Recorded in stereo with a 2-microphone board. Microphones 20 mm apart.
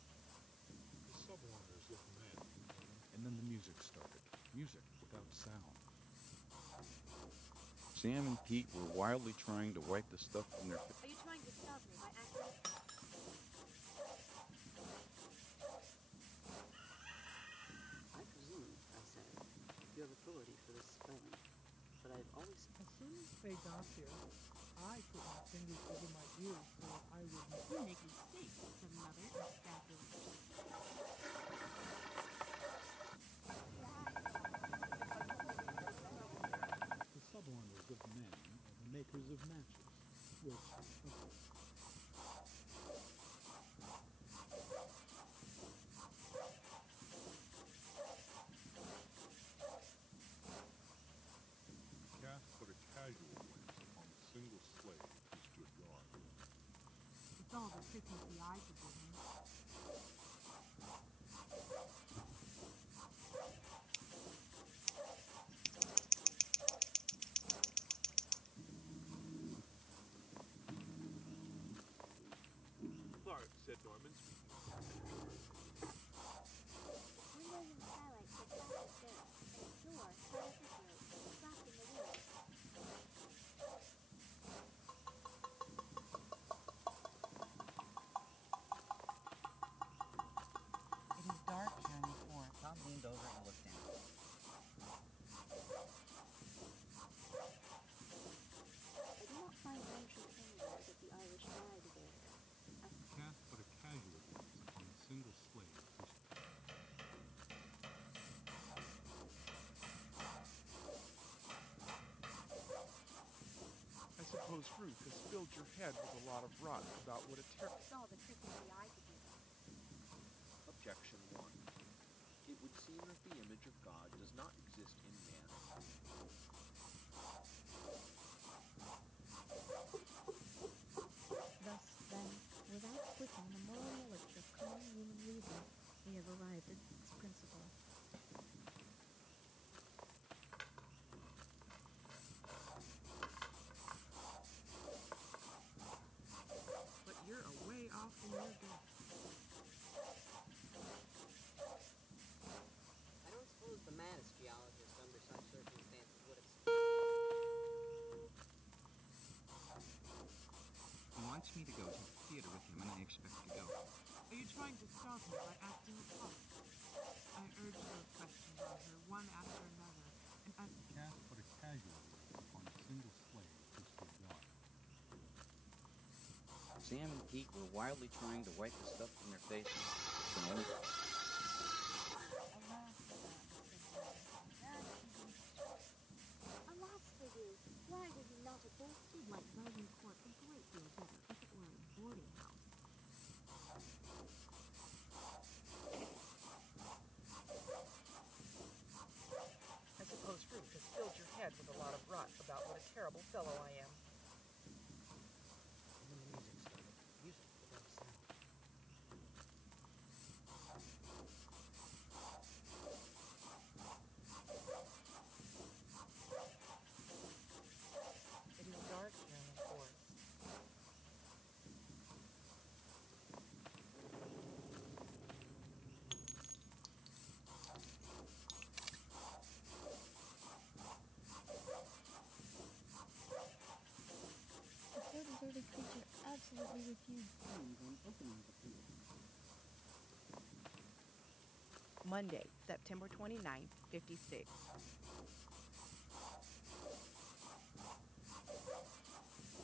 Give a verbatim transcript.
The subliners look mad. And then the music started. Music without sound. Sam and Pete were wildly trying to wipe the stuff from their faces. Are you trying to stop me by accident? I presume, I said, you have authority for this film, but I've always... As soon as they got there, I put my fingers over my ears so that I wouldn't... You're making steak, said Mother, and stabbed her with her stick. The subliners of men are the makers of matches, which... He cast but a casual glance upon the single slave who stood guard. It's all the Christmas the eye could give him. Clark, said Norman, speaking of Clark. Its windows and skylights were black with dirt, and its door, tied at the throat, flapped in the wind. It is dark here in the fort. Tom leaned over and looked down. I do not find mentioned anywhere that the Irish died there. He cast but a casual glance upon the single slave who... I suppose Ruth has filled your head with a lot of rot about what a ter- It's all the Christmas the eye could give him. Objection one. It would seem that the image of God does not exist in man. Thus, then, without quitting the moral knowledge of common human reason, we have arrived at its principle. But you're a way off in your guess. I don't suppose the maddest geologist under such circumstances would have... He wants me to go to the theater with him, and I expect to go. Are you trying to stop me by acting a part? I urged those questions on her, one after another, and I... He cast but a casual glance upon the single slave who stood guard. Sam and Pete were wildly trying to wipe the stuff from their faces. Only... Alas, madame, said Lord Antony, that is impossible. Alas for you! Why were you not at both? She'd like Garden Court a great deal better if it were a boarding house. I suppose Ruth has filled your head with a lot of rot about what a terrible fellow I am. And then the music started. Music without sound. It is dark here in the forest. The poor deserted creature absolutely refused. And openings appeared. Monday, September twenty-ninth, fifty-six.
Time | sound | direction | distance
1.1 | a man speaking | 85° right | ?
3.1 | a man speaking | 35° right (ahead or behind) | ?
8.0 | a man speaking | 75° right (ahead or behind) | ?
11.0 | a woman speaking | 55° left (ahead or behind) | ?
12.6 | breaking glass | 10° right (ahead or behind) | ?
16.7 | a bird | 30° right (ahead or behind) | ?
18.1 | a man speaking | 5° right (ahead or behind) | ?
22.8 | a woman speaking | 40° left (ahead or behind) | ?
27.7 | a woman speaking | 40° right (ahead or behind) | ?
30.5 | a toilet flushing | 15° right (ahead or behind) | ?
32.2 | a running tap | 20° right (ahead or behind) | ?
33.5 | tapping | 45° left (ahead or behind) | ?
37.1 | a man speaking | 75° left (ahead or behind) | ?
52.0 | a man speaking | 25° right (ahead or behind) | ?
57.4 | a woman speaking | 30° right (ahead or behind) | ?
62.1 | breathing | 50° left (ahead or behind) | ?
63.9 | scissors | 35° left (ahead or behind) | ?
68.6 | a phone buzzing | 75° left (ahead or behind) | ?
73.2 | a man speaking | 70° left (ahead or behind) | ?
74.7 | a drawer | 35° left (ahead or behind) | ?
77.2 | a woman speaking | 45° left (ahead or behind) | ?
82.1 | a snare drum | 45° left (ahead or behind) | ?
84.9 | tapping | 30° left (ahead or behind) | ?
91.2 | a woman speaking | centre (ahead or behind) | ?
92.6 | a man speaking | 50° right (ahead or behind) | ?
99.2 | a woman speaking | 80° left | ?
103.0 | a man speaking | 15° right (ahead or behind) | ?
106.3 | hammering | 20° right (ahead or behind) | ?
114.2 | a man speaking | 60° left (ahead or behind) | ?
117.8 | a woman speaking | 40° left (ahead or behind) | ?
120.7 | a man speaking | 75° left (ahead or behind) | ?
129.9 | knocking | 55° left (ahead or behind) | ?
131.6 | a woman speaking | 20° right (ahead or behind) | ?
138.1 | a snare drum | 45° right (ahead or behind) | ?
140.5 | scissors | 10° left (ahead or behind) | ?
147.1 | a woman speaking | 55° right (ahead or behind) | ?
153.2 | a man speaking | 25° left (ahead or behind) | ?
156.7 | a guitar | centre (ahead or behind) | ?
161.2 | a man speaking | 90° right | ?
164.3 | a woman speaking | 25° right (ahead or behind) | ?
170.8 | a man speaking | 35° right (ahead or behind) | ?
176.8 | a man speaking | 30° left (ahead or behind) | ?
179.6 | a scream | 15° right (ahead or behind) | ?
182.5 | a woman speaking | 10° right (ahead or behind) | ?
186.7 | a woman speaking | 5° left (ahead or behind) | ?
189.1 | a woman speaking | 55° right (ahead or behind) | ?
195.9 | an explosion | 5° left (ahead or behind) | ?
200.0 | a man speaking | 70° right (ahead or behind) | ?
206.0 | a man speaking | 20° right (ahead or behind) | ?
218.6 | a woman speaking | 40° right (ahead or behind) | ?
223.9 | an explosion | 40° left (ahead or behind) | ?
226.1 | a clink | 25° right (ahead or behind) | ?
228.8 | a camera shutter | 20° right (ahead or behind) | ?
235.0 | a woman speaking | 40° left (ahead or behind) | ?
237.4 | a man speaking | 15° right (ahead or behind) | ?
242.0 | a woman speaking | 50° left (ahead or behind) | ?